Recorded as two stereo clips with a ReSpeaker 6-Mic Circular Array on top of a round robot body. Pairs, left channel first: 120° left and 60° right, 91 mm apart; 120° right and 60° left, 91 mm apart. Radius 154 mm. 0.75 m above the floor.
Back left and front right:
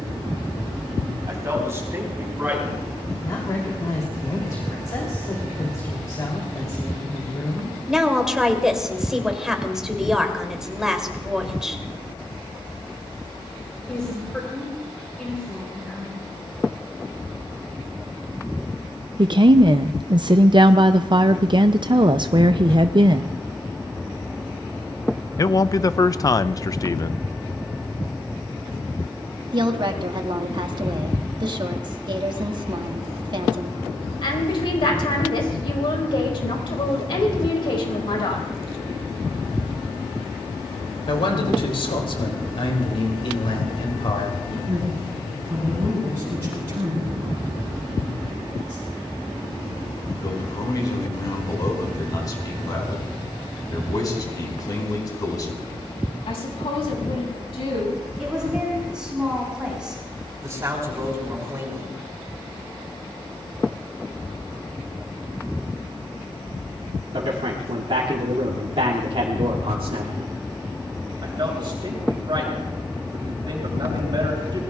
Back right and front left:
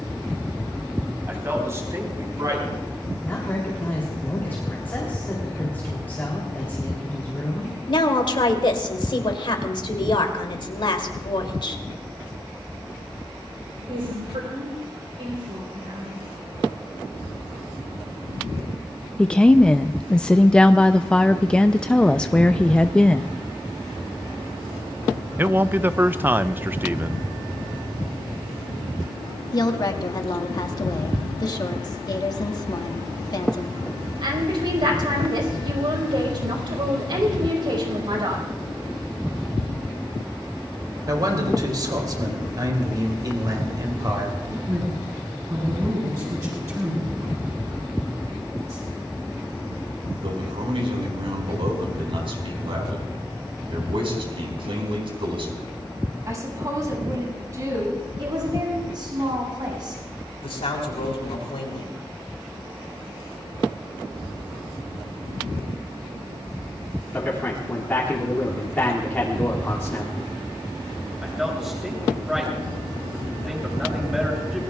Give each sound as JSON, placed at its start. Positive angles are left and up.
{"t": 1.3, "sound": "a man speaking", "azimuth_deg": -5, "distance_m": 3.5}
{"t": 3.2, "sound": "a woman speaking", "azimuth_deg": 170, "distance_m": 3.0}
{"t": 7.9, "sound": "a woman speaking", "azimuth_deg": -145, "distance_m": 2.5}
{"t": 13.9, "sound": "a woman speaking", "azimuth_deg": 45, "distance_m": 3.5}
{"t": 19.2, "sound": "a woman speaking", "azimuth_deg": -45, "distance_m": 0.6}
{"t": 25.4, "sound": "a man speaking", "azimuth_deg": 115, "distance_m": 0.7}
{"t": 29.5, "sound": "a woman speaking", "azimuth_deg": -85, "distance_m": 1.6}
{"t": 34.2, "sound": "a woman speaking", "azimuth_deg": 90, "distance_m": 4.5}
{"t": 41.1, "sound": "a man speaking", "azimuth_deg": 105, "distance_m": 3.5}
{"t": 44.7, "sound": "a man speaking", "azimuth_deg": 5, "distance_m": 8.5}
{"t": 50.2, "sound": "a man speaking", "azimuth_deg": 75, "distance_m": 4.5}
{"t": 56.3, "sound": "a woman speaking", "azimuth_deg": 110, "distance_m": 7.0}
{"t": 58.2, "sound": "a woman speaking", "azimuth_deg": 25, "distance_m": 10.0}
{"t": 60.4, "sound": "a man speaking", "azimuth_deg": -120, "distance_m": 6.5}
{"t": 67.1, "sound": "a man speaking", "azimuth_deg": -50, "distance_m": 2.5}
{"t": 71.2, "sound": "a man speaking", "azimuth_deg": -20, "distance_m": 5.5}